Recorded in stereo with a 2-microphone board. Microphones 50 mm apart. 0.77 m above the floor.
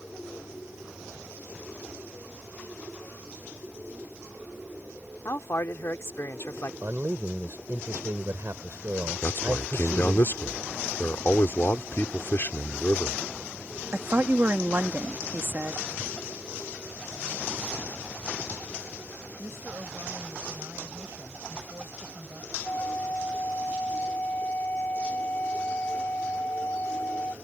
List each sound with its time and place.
5.2 s a man speaking: 60° left (ahead or behind)
6.8 s a man speaking: 60° right (ahead or behind)
9.2 s a man speaking: 50° left (ahead or behind)
13.9 s a woman speaking: 50° right (ahead or behind)
19.4 s a woman speaking: 60° right (ahead or behind)
22.6 s a flute: 30° left (ahead or behind)